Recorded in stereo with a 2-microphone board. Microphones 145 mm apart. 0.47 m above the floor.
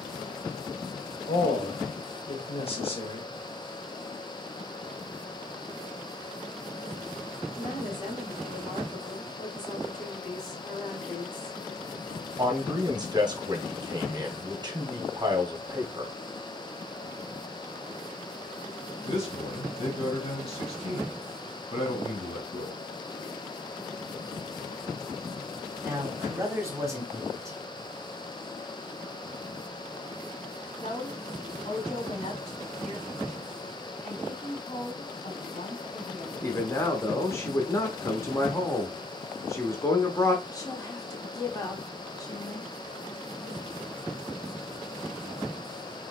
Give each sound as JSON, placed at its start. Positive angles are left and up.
{"t": 1.3, "sound": "a man speaking", "side_deg": 40, "distance_m": 1.5}
{"t": 7.5, "sound": "a woman speaking", "side_deg": 45, "distance_m": 2.5}
{"t": 12.4, "sound": "a man speaking", "side_deg": -30, "distance_m": 1.0}
{"t": 19.1, "sound": "a man speaking", "side_deg": 45, "distance_m": 3.0}
{"t": 25.8, "sound": "a man speaking", "side_deg": -20, "distance_m": 1.3}
{"t": 30.8, "sound": "a woman speaking", "side_deg": 50, "distance_m": 2.5}
{"t": 36.4, "sound": "a man speaking", "side_deg": 20, "distance_m": 0.9}
{"t": 40.5, "sound": "a woman speaking", "side_deg": 25, "distance_m": 1.1}